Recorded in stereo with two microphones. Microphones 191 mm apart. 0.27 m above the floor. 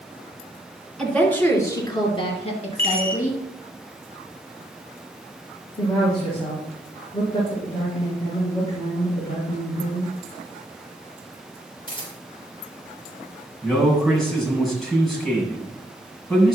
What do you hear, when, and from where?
1.0 s a woman speaking: centre (ahead or behind), 3.5 m; by 3.3 s 45° left (ahead or behind), 4.5 m
2.8 s a chime: 55° left (ahead or behind), 1.2 m
5.8 s a woman speaking: 25° left (ahead or behind), 4 m
11.9 s a camera shutter: 25° left (ahead or behind), 4.5 m
13.6 s a man speaking: centre (ahead or behind), 6 m